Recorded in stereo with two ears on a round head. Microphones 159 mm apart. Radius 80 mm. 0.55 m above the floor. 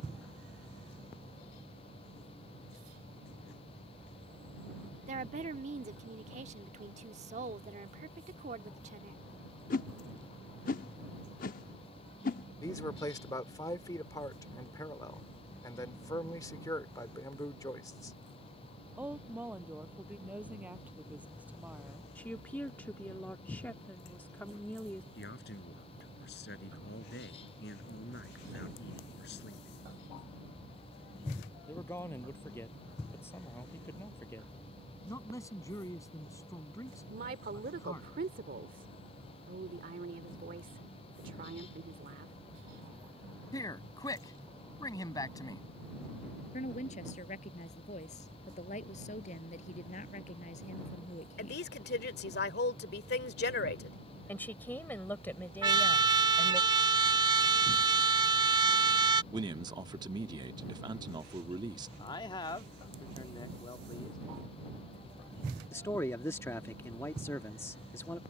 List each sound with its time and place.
5.1 s a woman speaking: 40° right (ahead or behind)
9.7 s a whoosh: 55° left (ahead or behind)
12.6 s a man speaking: 20° left (ahead or behind)
19.0 s a woman speaking: 10° right (ahead or behind)
22.1 s a woman speaking: 10° left (ahead or behind)
25.1 s a man speaking: 65° left (ahead or behind)
31.7 s a man speaking: 15° left (ahead or behind)
35.1 s a man speaking: 20° left (ahead or behind)
37.1 s a woman speaking: 55° right (ahead or behind)
43.5 s a man speaking: 20° left (ahead or behind)
46.5 s a woman speaking: 40° left (ahead or behind)
51.4 s a woman speaking: 65° left (ahead or behind)
54.3 s a woman speaking: 10° left (ahead or behind)
55.6 s a trumpet: 25° right (ahead or behind)
59.3 s a man speaking: 25° right (ahead or behind)
62.0 s a man speaking: 25° left (ahead or behind)
65.7 s a man speaking: 15° left (ahead or behind)